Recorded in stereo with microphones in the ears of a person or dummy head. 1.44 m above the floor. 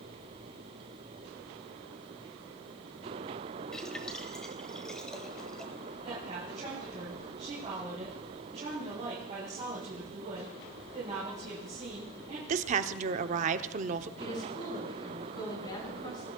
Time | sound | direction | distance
3.7 | a splash | 5° left (ahead or behind) | 1.4 m
6.0 | a woman speaking | 35° right (ahead or behind) | 3.5 m
12.5 | a woman speaking | 40° right (ahead or behind) | 0.7 m
14.2 | a woman speaking | 25° left (ahead or behind) | 5.5 m